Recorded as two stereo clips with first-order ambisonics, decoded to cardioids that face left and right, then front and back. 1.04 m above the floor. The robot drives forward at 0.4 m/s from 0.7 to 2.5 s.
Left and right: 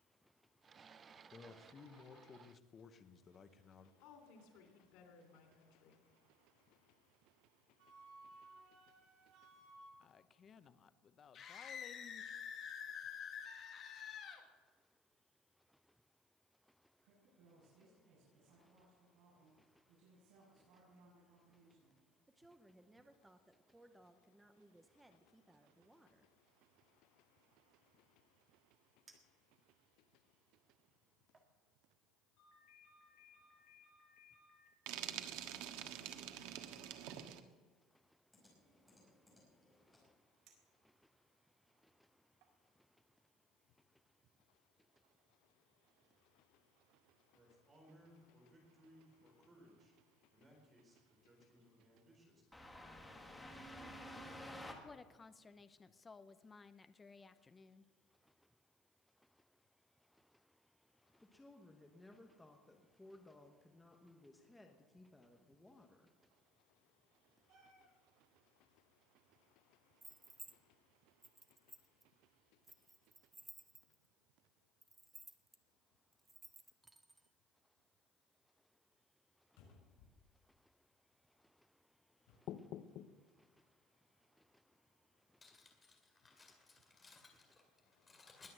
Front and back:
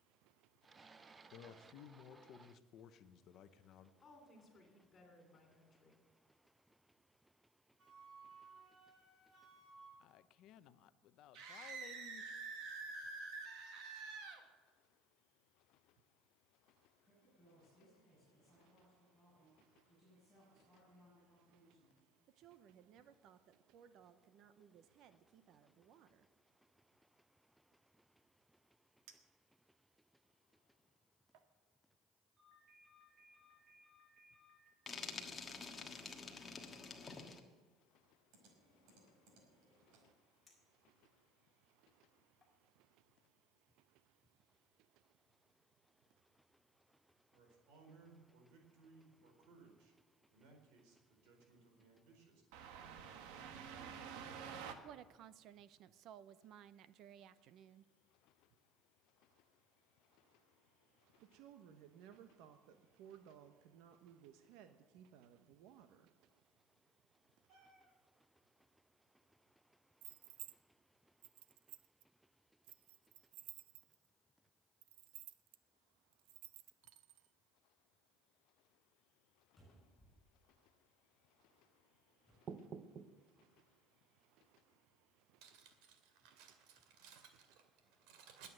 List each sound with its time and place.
1.3 s a man speaking: 20° left, 1.3 m; by 3.9 s 30° left, 0.9 m
4.0 s a woman speaking: 65° left, 3 m
7.8 s a flute: 125° right, 3.5 m
10.0 s a woman speaking: 30° left, 0.7 m
11.3 s a scream: 145° left, 1.8 m
17.0 s a woman speaking: 105° right, 6.5 m
22.3 s a woman speaking: 170° right, 0.8 m
29.1 s a clink: 160° right, 1.7 m
32.4 s a ringtone: 110° left, 8.5 m
34.9 s frying: 75° right, 1.3 m
38.3 s typing on a keyboard: 175° left, 5 m
40.5 s a clink: 80° right, 4 m
47.3 s a man speaking: 160° right, 4.5 m
52.5 s a bird: 175° left, 1.6 m
54.8 s a woman speaking: 160° left, 0.5 m
61.2 s a woman speaking: 175° left, 1.0 m
67.5 s a cat meowing: 140° right, 7 m
70.0 s keys jangling: 170° right, 0.8 m
76.8 s a dropped coin: 170° right, 1.0 m
79.6 s a cupboard door: 85° left, 7 m
82.5 s knocking: 120° left, 0.7 m
85.4 s cutlery clinking: 165° left, 2 m